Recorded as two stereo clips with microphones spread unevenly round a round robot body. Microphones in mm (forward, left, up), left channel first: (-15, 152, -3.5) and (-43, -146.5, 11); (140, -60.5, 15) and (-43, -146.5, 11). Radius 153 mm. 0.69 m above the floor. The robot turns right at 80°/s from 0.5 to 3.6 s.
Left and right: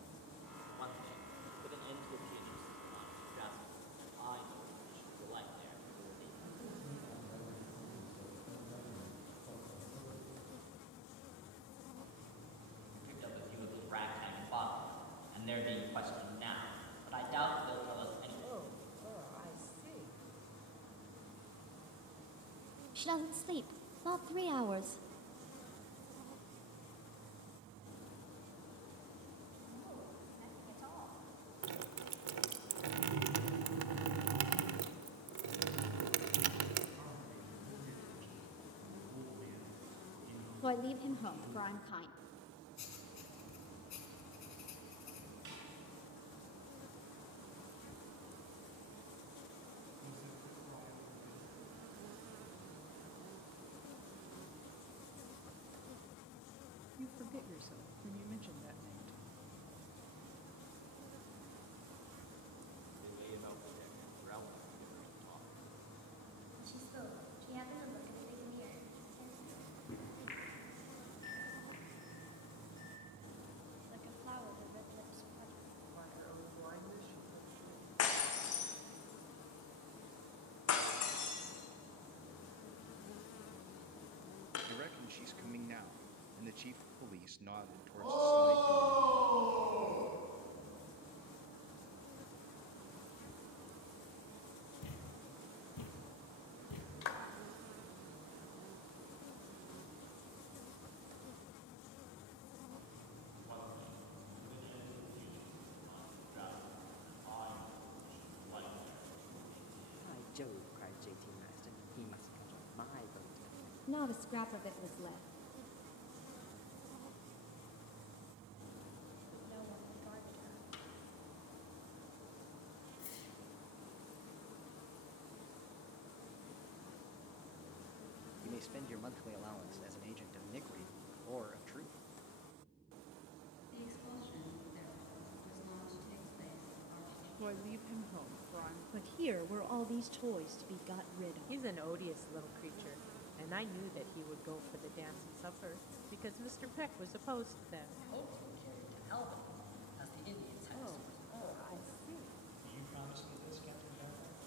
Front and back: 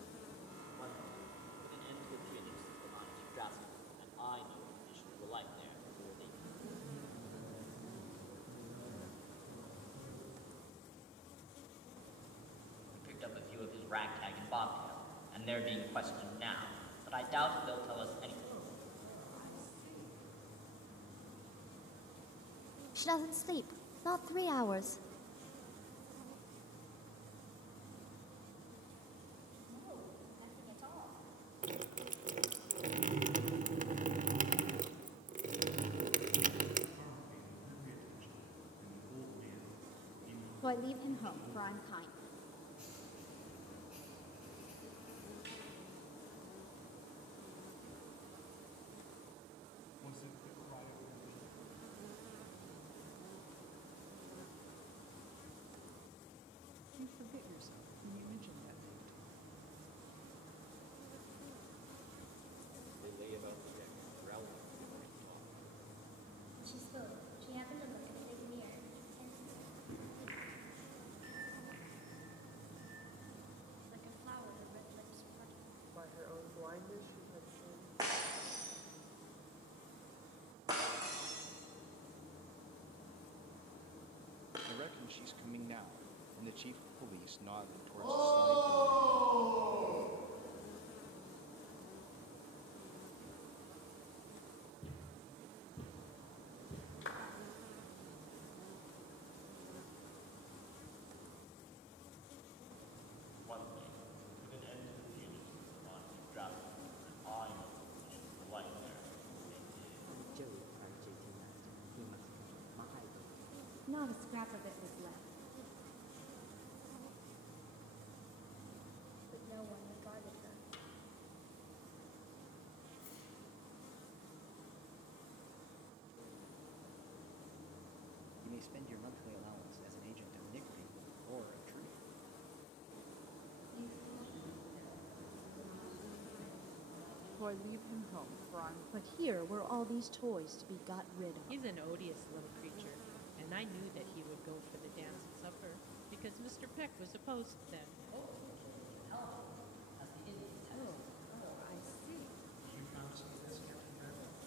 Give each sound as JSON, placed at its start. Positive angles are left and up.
{"t": 0.7, "sound": "a man speaking", "azimuth_deg": 95, "distance_m": 2.5}
{"t": 6.4, "sound": "a man speaking", "azimuth_deg": 160, "distance_m": 5.0}
{"t": 12.9, "sound": "a man speaking", "azimuth_deg": -65, "distance_m": 4.0}
{"t": 18.4, "sound": "a woman speaking", "azimuth_deg": 180, "distance_m": 2.5}
{"t": 22.9, "sound": "a woman speaking", "azimuth_deg": -30, "distance_m": 0.5}
{"t": 29.6, "sound": "a woman speaking", "azimuth_deg": -90, "distance_m": 4.5}
{"t": 31.6, "sound": "dripping", "azimuth_deg": -100, "distance_m": 1.0}
{"t": 37.0, "sound": "a man speaking", "azimuth_deg": -105, "distance_m": 6.0}
{"t": 40.6, "sound": "a woman speaking", "azimuth_deg": 50, "distance_m": 0.9}
{"t": 42.8, "sound": "writing", "azimuth_deg": 120, "distance_m": 4.5}
{"t": 45.5, "sound": "a snare drum", "azimuth_deg": -125, "distance_m": 9.5}
{"t": 50.0, "sound": "a man speaking", "azimuth_deg": -40, "distance_m": 3.5}
{"t": 57.0, "sound": "a woman speaking", "azimuth_deg": 180, "distance_m": 1.0}
{"t": 63.0, "sound": "a man speaking", "azimuth_deg": -115, "distance_m": 2.0}
{"t": 66.6, "sound": "a woman speaking", "azimuth_deg": -95, "distance_m": 3.5}
{"t": 69.4, "sound": "a microwave", "azimuth_deg": 165, "distance_m": 8.0}
{"t": 73.9, "sound": "a woman speaking", "azimuth_deg": -160, "distance_m": 1.9}
{"t": 75.9, "sound": "a woman speaking", "azimuth_deg": -80, "distance_m": 2.5}
{"t": 78.0, "sound": "breaking glass", "azimuth_deg": 125, "distance_m": 5.0}
{"t": 84.7, "sound": "a man speaking", "azimuth_deg": -125, "distance_m": 0.6}
{"t": 88.0, "sound": "a shout", "azimuth_deg": -85, "distance_m": 6.0}
{"t": 94.8, "sound": "a thud", "azimuth_deg": 95, "distance_m": 2.0}
{"t": 97.0, "sound": "a clap", "azimuth_deg": 75, "distance_m": 2.0}
{"t": 103.4, "sound": "a man speaking", "azimuth_deg": -60, "distance_m": 5.0}
{"t": 110.0, "sound": "a man speaking", "azimuth_deg": 145, "distance_m": 1.3}
{"t": 113.9, "sound": "a woman speaking", "azimuth_deg": 150, "distance_m": 0.8}
{"t": 119.3, "sound": "a woman speaking", "azimuth_deg": -80, "distance_m": 3.5}
{"t": 120.7, "sound": "a snare drum", "azimuth_deg": 40, "distance_m": 2.5}
{"t": 123.0, "sound": "a whoosh", "azimuth_deg": 75, "distance_m": 2.0}
{"t": 128.4, "sound": "a man speaking", "azimuth_deg": 175, "distance_m": 0.9}
{"t": 133.7, "sound": "a woman speaking", "azimuth_deg": 145, "distance_m": 5.5}
{"t": 137.4, "sound": "a woman speaking", "azimuth_deg": -110, "distance_m": 0.5}
{"t": 138.9, "sound": "a woman speaking", "azimuth_deg": -125, "distance_m": 0.5}
{"t": 141.5, "sound": "a woman speaking", "azimuth_deg": -175, "distance_m": 0.6}
{"t": 148.0, "sound": "a man speaking", "azimuth_deg": 140, "distance_m": 3.0}
{"t": 150.7, "sound": "a woman speaking", "azimuth_deg": 5, "distance_m": 1.2}
{"t": 152.6, "sound": "a man speaking", "azimuth_deg": -165, "distance_m": 4.5}